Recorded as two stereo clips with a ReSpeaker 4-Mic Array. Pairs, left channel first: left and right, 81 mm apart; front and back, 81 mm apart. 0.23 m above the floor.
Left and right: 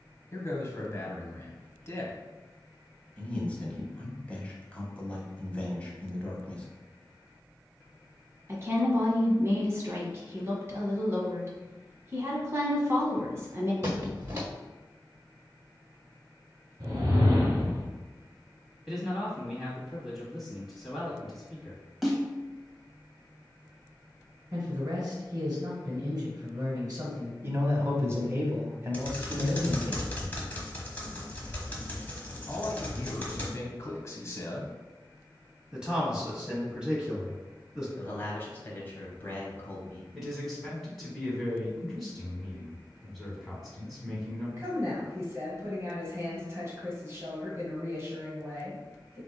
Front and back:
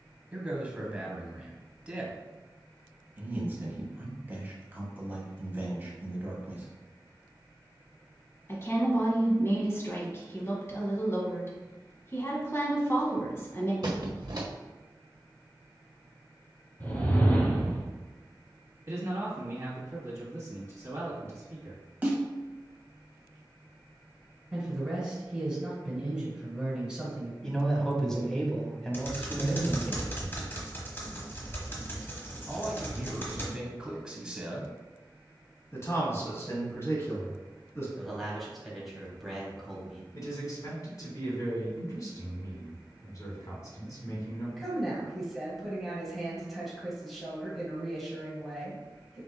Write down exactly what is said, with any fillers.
Here goes for a battering ram. Dead. In the instant, he might dash out the light and vanish in the darkness. A cannibody made a strike. He looked a little lowered. He had a clan of followers. I meant... It is not often we have the privilege of listening to so eloquent a speaker. And for the rest, he has not been injured from learning something. You know that hope is an able and well-stimulating thing. All I could hear was faint clicks, he said. The Thomases, in particular. The With a lavish expenditure of bread and cold meat. It is expected to be a very interesting meeting, observed Constance, making no... Come now, he said, putting out his hand to touch Chris's shoulder in a reassuring way.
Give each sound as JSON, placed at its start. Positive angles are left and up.
{"t": 0.3, "sound": "a man speaking", "azimuth_deg": 115, "distance_m": 1.1}
{"t": 3.2, "sound": "a man speaking", "azimuth_deg": 145, "distance_m": 1.2}
{"t": 8.5, "sound": "a woman speaking", "azimuth_deg": -45, "distance_m": 1.4}
{"t": 13.8, "sound": "a squeak", "azimuth_deg": -145, "distance_m": 1.4}
{"t": 16.8, "sound": "a whoosh", "azimuth_deg": -60, "distance_m": 1.6}
{"t": 18.9, "sound": "a man speaking", "azimuth_deg": 180, "distance_m": 1.5}
{"t": 22.0, "sound": "a snare drum", "azimuth_deg": -175, "distance_m": 1.3}
{"t": 24.5, "sound": "a man speaking", "azimuth_deg": -105, "distance_m": 1.5}
{"t": 27.4, "sound": "a man speaking", "azimuth_deg": -80, "distance_m": 1.1}
{"t": 28.9, "sound": "typing on a keyboard", "azimuth_deg": 40, "distance_m": 1.2}
{"t": 32.5, "sound": "a man speaking", "azimuth_deg": 110, "distance_m": 1.2}
{"t": 35.7, "sound": "a man speaking", "azimuth_deg": -20, "distance_m": 1.8}
{"t": 38.0, "sound": "a man speaking", "azimuth_deg": 90, "distance_m": 1.2}
{"t": 40.1, "sound": "a man speaking", "azimuth_deg": 5, "distance_m": 2.0}
{"t": 44.6, "sound": "a woman speaking", "azimuth_deg": -95, "distance_m": 1.7}